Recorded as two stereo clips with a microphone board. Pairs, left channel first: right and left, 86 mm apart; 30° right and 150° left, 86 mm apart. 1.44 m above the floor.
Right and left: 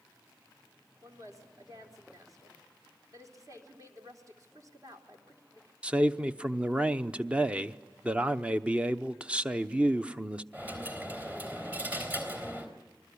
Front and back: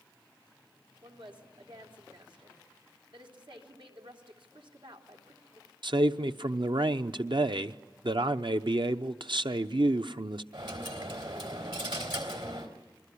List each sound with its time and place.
1.0 s a woman speaking: 140° left, 3.5 m
5.8 s a man speaking: 165° left, 0.8 m
10.5 s a dropped coin: 160° left, 3.5 m